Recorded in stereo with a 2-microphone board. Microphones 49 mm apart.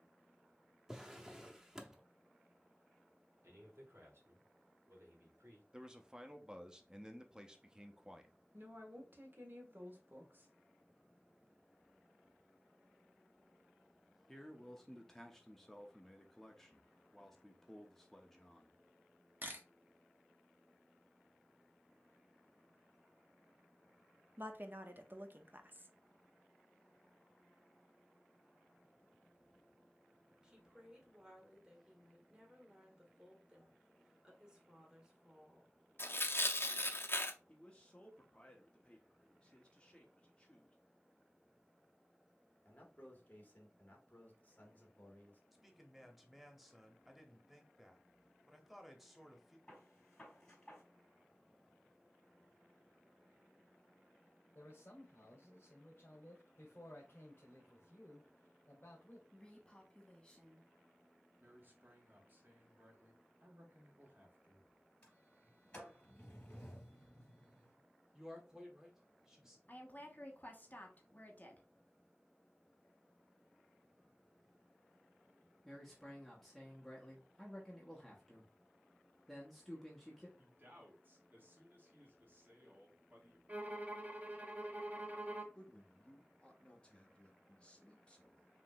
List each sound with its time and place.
0.9 s a drawer: 10° right (ahead or behind), 0.7 m
3.4 s a man speaking: 65° right (ahead or behind), 1.7 m
5.7 s a man speaking: 15° right (ahead or behind), 0.6 m
8.5 s a woman speaking: 50° right (ahead or behind), 1.5 m
14.3 s a man speaking: 5° left (ahead or behind), 0.8 m
19.4 s a camera shutter: 40° right (ahead or behind), 1.1 m
24.4 s a woman speaking: 45° right (ahead or behind), 0.6 m
30.4 s a woman speaking: 15° right (ahead or behind), 1.9 m
36.0 s tearing paper: 55° left (ahead or behind), 0.6 m
37.5 s a man speaking: 20° left (ahead or behind), 0.9 m
42.6 s a man speaking: 35° left (ahead or behind), 1.7 m
45.5 s a man speaking: 5° right (ahead or behind), 1.0 m
49.7 s a gunshot: 15° left (ahead or behind), 3.5 m
54.5 s a man speaking: 45° left (ahead or behind), 2 m
59.3 s a woman speaking: 10° left (ahead or behind), 1.3 m
61.4 s a man speaking: 45° right (ahead or behind), 1.4 m
65.0 s a sliding door: 25° left (ahead or behind), 3 m
68.1 s a man speaking: 10° right (ahead or behind), 1.6 m
69.7 s a woman speaking: 40° left (ahead or behind), 1.2 m
75.7 s a man speaking: 5° left (ahead or behind), 1.1 m
80.4 s a man speaking: 45° right (ahead or behind), 1.6 m
83.5 s a violin: 35° right (ahead or behind), 0.7 m
85.5 s a man speaking: 20° left (ahead or behind), 1.1 m